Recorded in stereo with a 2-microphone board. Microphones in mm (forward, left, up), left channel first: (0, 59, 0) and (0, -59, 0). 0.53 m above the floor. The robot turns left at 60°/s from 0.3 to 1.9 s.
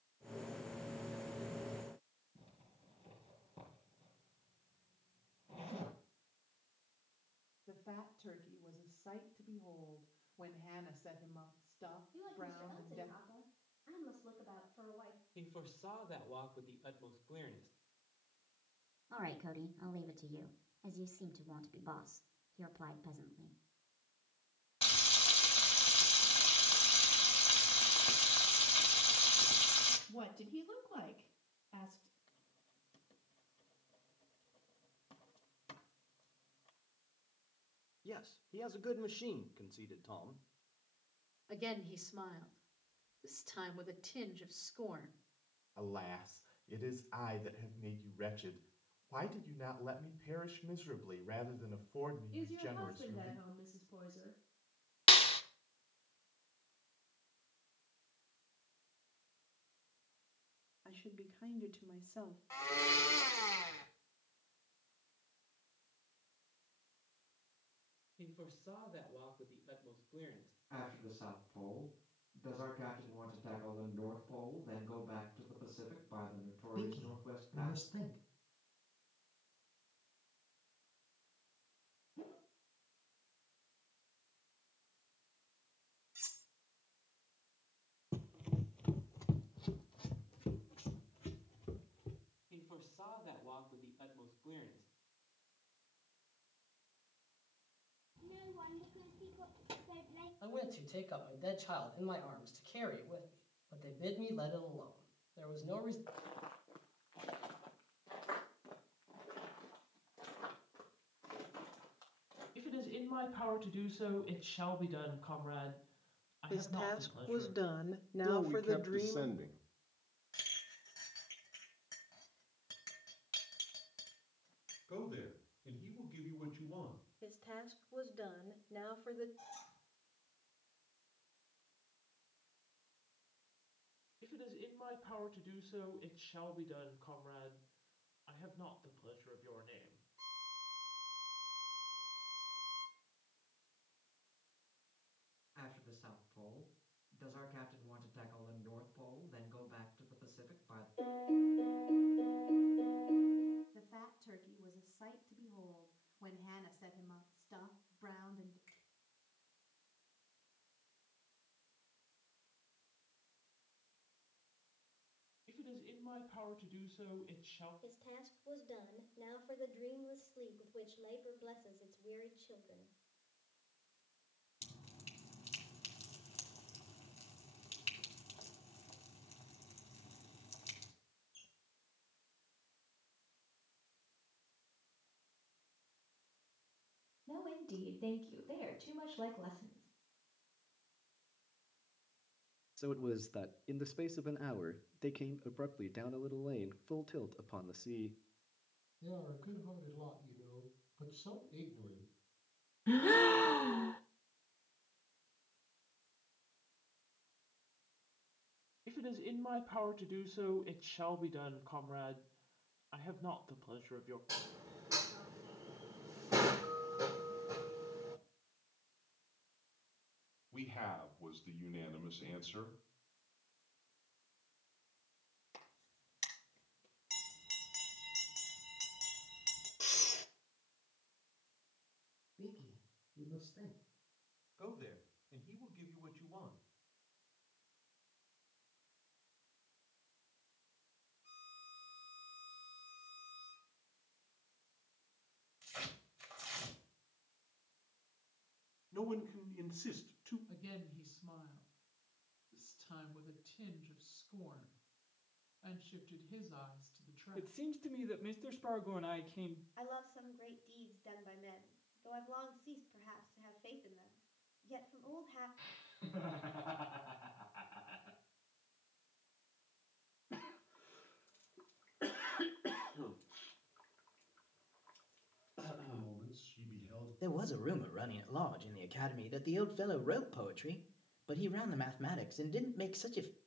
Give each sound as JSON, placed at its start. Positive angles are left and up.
{"t": 2.4, "sound": "a zipper", "side_deg": 65, "distance_m": 4.5}
{"t": 7.7, "sound": "a woman speaking", "side_deg": 45, "distance_m": 1.6}
{"t": 12.1, "sound": "a woman speaking", "side_deg": 30, "distance_m": 3.0}
{"t": 15.3, "sound": "a man speaking", "side_deg": 60, "distance_m": 2.0}
{"t": 19.1, "sound": "a woman speaking", "side_deg": -25, "distance_m": 1.8}
{"t": 24.8, "sound": "frying", "side_deg": 60, "distance_m": 1.5}
{"t": 30.1, "sound": "a woman speaking", "side_deg": 55, "distance_m": 2.5}
{"t": 32.3, "sound": "writing", "side_deg": 55, "distance_m": 1.2}
{"t": 38.0, "sound": "a man speaking", "side_deg": 40, "distance_m": 1.0}
{"t": 41.5, "sound": "a woman speaking", "side_deg": -5, "distance_m": 1.7}
{"t": 45.8, "sound": "a man speaking", "side_deg": 20, "distance_m": 1.7}
{"t": 52.3, "sound": "a woman speaking", "side_deg": 50, "distance_m": 3.0}
{"t": 55.1, "sound": "a clap", "side_deg": 55, "distance_m": 0.7}
{"t": 60.9, "sound": "a woman speaking", "side_deg": 10, "distance_m": 1.3}
{"t": 62.5, "sound": "a blender", "side_deg": 25, "distance_m": 1.3}
{"t": 68.2, "sound": "a man speaking", "side_deg": 45, "distance_m": 5.5}
{"t": 70.7, "sound": "a man speaking", "side_deg": 30, "distance_m": 5.0}
{"t": 76.8, "sound": "a man speaking", "side_deg": 60, "distance_m": 5.0}
{"t": 82.2, "sound": "a whoosh", "side_deg": 65, "distance_m": 1.8}
{"t": 86.2, "sound": "cutlery clinking", "side_deg": -20, "distance_m": 0.5}
{"t": 88.1, "sound": "running footsteps", "side_deg": -25, "distance_m": 0.6}
{"t": 92.5, "sound": "a man speaking", "side_deg": 70, "distance_m": 3.5}
{"t": 98.2, "sound": "a child speaking", "side_deg": -45, "distance_m": 0.9}
{"t": 100.4, "sound": "a man speaking", "side_deg": 35, "distance_m": 3.0}
{"t": 106.1, "sound": "footsteps", "side_deg": 45, "distance_m": 1.3}
{"t": 112.5, "sound": "a woman speaking", "side_deg": 60, "distance_m": 3.0}
{"t": 116.5, "sound": "a woman speaking", "side_deg": 30, "distance_m": 0.7}
{"t": 118.2, "sound": "a man speaking", "side_deg": -35, "distance_m": 0.8}
{"t": 120.3, "sound": "a clink", "side_deg": 35, "distance_m": 1.9}
{"t": 124.9, "sound": "a man speaking", "side_deg": 45, "distance_m": 6.5}
{"t": 127.2, "sound": "a woman speaking", "side_deg": 15, "distance_m": 1.5}
{"t": 129.4, "sound": "a squeak", "side_deg": 70, "distance_m": 3.0}
{"t": 134.2, "sound": "a woman speaking", "side_deg": 50, "distance_m": 3.5}
{"t": 140.2, "sound": "a violin", "side_deg": -30, "distance_m": 0.7}
{"t": 145.6, "sound": "a man speaking", "side_deg": 25, "distance_m": 6.0}
{"t": 151.0, "sound": "a piano", "side_deg": 60, "distance_m": 4.5}
{"t": 153.7, "sound": "a woman speaking", "side_deg": 35, "distance_m": 3.5}
{"t": 158.7, "sound": "a finger snap", "side_deg": 25, "distance_m": 4.5}
{"t": 165.5, "sound": "a woman speaking", "side_deg": 50, "distance_m": 4.0}
{"t": 167.8, "sound": "a woman speaking", "side_deg": 50, "distance_m": 2.0}
{"t": 174.6, "sound": "dripping", "side_deg": 65, "distance_m": 2.0}
{"t": 181.3, "sound": "a squeak", "side_deg": 50, "distance_m": 5.0}
{"t": 187.3, "sound": "a woman speaking", "side_deg": 40, "distance_m": 4.0}
{"t": 192.8, "sound": "a man speaking", "side_deg": 5, "distance_m": 0.6}
{"t": 199.0, "sound": "a man speaking", "side_deg": 65, "distance_m": 4.5}
{"t": 202.9, "sound": "a gasp", "side_deg": 15, "distance_m": 0.5}
{"t": 208.9, "sound": "a woman speaking", "side_deg": -30, "distance_m": 0.8}
{"t": 214.3, "sound": "dishes clattering", "side_deg": -25, "distance_m": 0.7}
{"t": 220.5, "sound": "a man speaking", "side_deg": 65, "distance_m": 3.0}
{"t": 225.5, "sound": "a crack", "side_deg": 90, "distance_m": 2.5}
{"t": 227.1, "sound": "a bell", "side_deg": 0, "distance_m": 2.5}
{"t": 229.8, "sound": "breathing", "side_deg": 85, "distance_m": 0.6}
{"t": 232.4, "sound": "a man speaking", "side_deg": 10, "distance_m": 7.0}
{"t": 234.6, "sound": "a man speaking", "side_deg": 5, "distance_m": 2.0}
{"t": 241.2, "sound": "a violin", "side_deg": 60, "distance_m": 4.5}
{"t": 245.6, "sound": "tearing paper", "side_deg": 5, "distance_m": 3.0}
{"t": 248.9, "sound": "a man speaking", "side_deg": 20, "distance_m": 3.0}
{"t": 250.5, "sound": "a woman speaking", "side_deg": 55, "distance_m": 4.5}
{"t": 257.4, "sound": "a man speaking", "side_deg": 5, "distance_m": 1.1}
{"t": 259.8, "sound": "a woman speaking", "side_deg": 70, "distance_m": 2.5}
{"t": 265.6, "sound": "laughter", "side_deg": 30, "distance_m": 5.5}
{"t": 270.3, "sound": "a cough", "side_deg": 15, "distance_m": 0.6}
{"t": 275.6, "sound": "a man speaking", "side_deg": 45, "distance_m": 7.0}
{"t": 277.2, "sound": "a man speaking", "side_deg": 50, "distance_m": 1.2}